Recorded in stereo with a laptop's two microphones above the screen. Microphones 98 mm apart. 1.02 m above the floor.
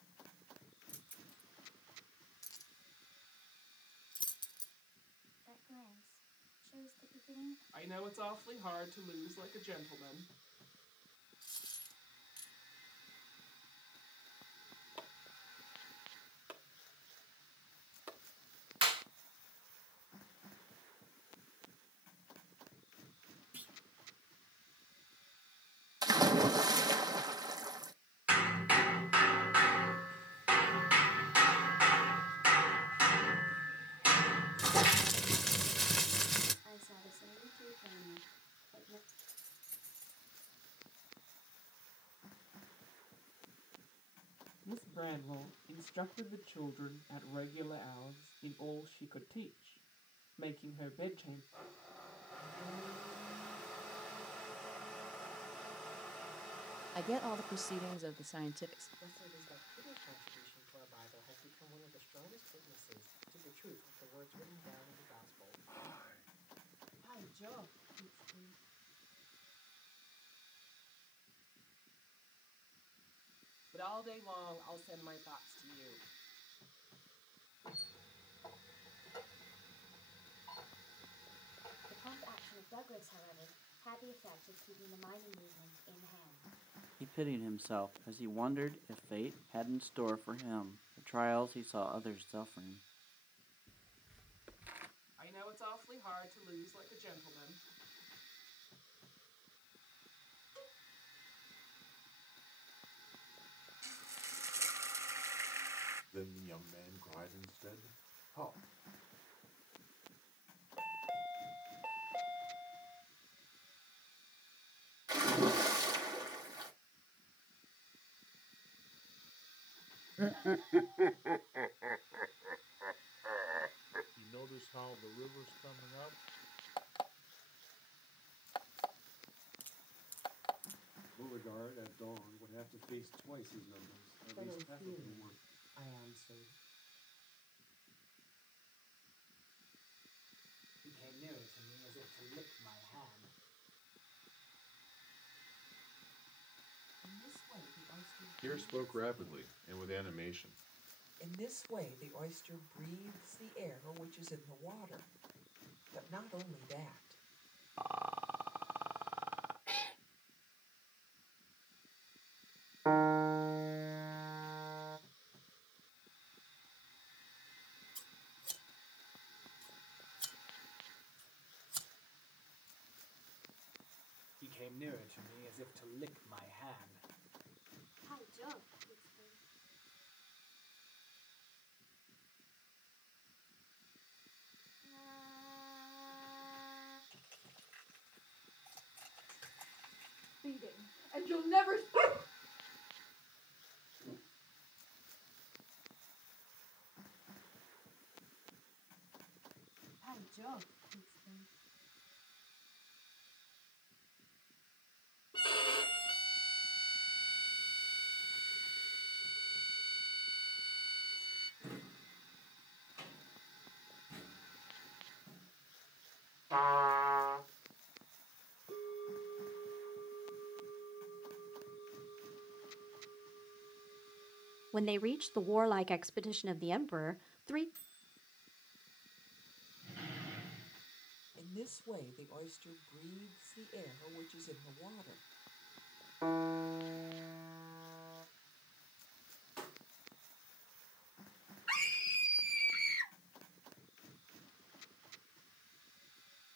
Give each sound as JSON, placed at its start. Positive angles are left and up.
{"t": 0.9, "sound": "keys jangling", "side_deg": 15, "distance_m": 1.6}
{"t": 5.5, "sound": "a woman speaking", "side_deg": -30, "distance_m": 4.5}
{"t": 7.7, "sound": "a woman speaking", "side_deg": -5, "distance_m": 2.5}
{"t": 11.4, "sound": "a dropped coin", "side_deg": 50, "distance_m": 2.0}
{"t": 15.0, "sound": "chopping", "side_deg": -15, "distance_m": 1.4}
{"t": 18.8, "sound": "a clap", "side_deg": -65, "distance_m": 1.6}
{"t": 23.5, "sound": "a clunk", "side_deg": -15, "distance_m": 0.6}
{"t": 26.0, "sound": "a splash", "side_deg": -45, "distance_m": 0.8}
{"t": 28.3, "sound": "hammering", "side_deg": -15, "distance_m": 3.5}
{"t": 34.6, "sound": "crumpling", "side_deg": 5, "distance_m": 0.8}
{"t": 36.6, "sound": "a woman speaking", "side_deg": -45, "distance_m": 3.0}
{"t": 39.1, "sound": "keys jangling", "side_deg": -45, "distance_m": 2.0}
{"t": 44.6, "sound": "a woman speaking", "side_deg": 75, "distance_m": 1.4}
{"t": 51.5, "sound": "a blender", "side_deg": 10, "distance_m": 4.0}
{"t": 57.0, "sound": "a woman speaking", "side_deg": 0, "distance_m": 0.7}
{"t": 59.0, "sound": "a man speaking", "side_deg": -15, "distance_m": 3.5}
{"t": 65.7, "sound": "whispering", "side_deg": 30, "distance_m": 0.7}
{"t": 67.0, "sound": "a woman speaking", "side_deg": 0, "distance_m": 5.5}
{"t": 73.7, "sound": "a woman speaking", "side_deg": 5, "distance_m": 1.2}
{"t": 77.7, "sound": "a squeak", "side_deg": 40, "distance_m": 2.0}
{"t": 81.9, "sound": "a woman speaking", "side_deg": 30, "distance_m": 2.5}
{"t": 87.0, "sound": "a man speaking", "side_deg": -15, "distance_m": 0.7}
{"t": 93.7, "sound": "footsteps", "side_deg": 20, "distance_m": 1.0}
{"t": 95.2, "sound": "a woman speaking", "side_deg": -30, "distance_m": 4.0}
{"t": 100.5, "sound": "a cowbell", "side_deg": -10, "distance_m": 5.5}
{"t": 103.8, "sound": "frying", "side_deg": -30, "distance_m": 0.5}
{"t": 106.1, "sound": "a man speaking", "side_deg": 5, "distance_m": 1.9}
{"t": 110.8, "sound": "a chime", "side_deg": -25, "distance_m": 1.2}
{"t": 115.1, "sound": "a splash", "side_deg": -40, "distance_m": 2.0}
{"t": 120.2, "sound": "laughter", "side_deg": -20, "distance_m": 0.6}
{"t": 124.2, "sound": "a man speaking", "side_deg": 70, "distance_m": 1.1}
{"t": 126.8, "sound": "an alarm clock", "side_deg": 55, "distance_m": 0.5}
{"t": 129.6, "sound": "dripping", "side_deg": 15, "distance_m": 0.7}
{"t": 131.2, "sound": "a man speaking", "side_deg": 50, "distance_m": 1.6}
{"t": 134.4, "sound": "a woman speaking", "side_deg": -55, "distance_m": 1.7}
{"t": 140.8, "sound": "a man speaking", "side_deg": 0, "distance_m": 3.5}
{"t": 147.0, "sound": "a woman speaking", "side_deg": -10, "distance_m": 8.0}
{"t": 148.4, "sound": "a man speaking", "side_deg": -10, "distance_m": 1.6}
{"t": 151.2, "sound": "a woman speaking", "side_deg": -5, "distance_m": 5.0}
{"t": 157.8, "sound": "a rattle", "side_deg": -20, "distance_m": 0.7}
{"t": 159.7, "sound": "a cat meowing", "side_deg": 15, "distance_m": 0.9}
{"t": 162.8, "sound": "a piano", "side_deg": -35, "distance_m": 0.6}
{"t": 167.9, "sound": "scissors", "side_deg": -60, "distance_m": 1.9}
{"t": 174.4, "sound": "a man speaking", "side_deg": -15, "distance_m": 3.0}
{"t": 178.1, "sound": "a woman speaking", "side_deg": -5, "distance_m": 8.0}
{"t": 184.8, "sound": "a trumpet", "side_deg": -25, "distance_m": 3.0}
{"t": 187.1, "sound": "crushing", "side_deg": -15, "distance_m": 5.5}
{"t": 190.4, "sound": "a shout", "side_deg": 5, "distance_m": 3.5}
{"t": 191.9, "sound": "a dog barking", "side_deg": -60, "distance_m": 1.3}
{"t": 194.0, "sound": "a whoosh", "side_deg": -25, "distance_m": 2.5}
{"t": 200.0, "sound": "a woman speaking", "side_deg": -25, "distance_m": 6.5}
{"t": 205.3, "sound": "a violin", "side_deg": 60, "distance_m": 2.0}
{"t": 211.6, "sound": "a drawer", "side_deg": -30, "distance_m": 4.5}
{"t": 216.5, "sound": "a trumpet", "side_deg": -40, "distance_m": 2.5}
{"t": 218.7, "sound": "a bell", "side_deg": 5, "distance_m": 4.5}
{"t": 224.7, "sound": "a woman speaking", "side_deg": -10, "distance_m": 0.8}
{"t": 227.8, "sound": "a microwave", "side_deg": 25, "distance_m": 2.0}
{"t": 229.8, "sound": "a door slam", "side_deg": -25, "distance_m": 5.5}
{"t": 231.4, "sound": "a woman speaking", "side_deg": 70, "distance_m": 1.2}
{"t": 236.2, "sound": "a piano", "side_deg": -30, "distance_m": 0.9}
{"t": 239.6, "sound": "a pop", "side_deg": 10, "distance_m": 2.5}
{"t": 241.7, "sound": "a scream", "side_deg": 10, "distance_m": 3.5}